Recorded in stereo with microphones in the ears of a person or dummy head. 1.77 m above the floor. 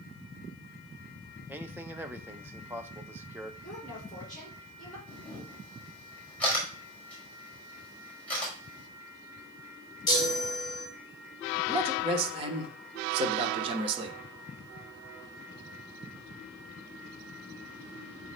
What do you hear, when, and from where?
1.5 s a man speaking: 10° right (ahead or behind), 0.7 m
3.6 s a woman speaking: centre (ahead or behind), 5 m
5.1 s a camera shutter: 10° left (ahead or behind), 4.5 m
10.1 s a chime: 25° left (ahead or behind), 3.5 m
11.7 s a man speaking: 35° right (ahead or behind), 1.0 m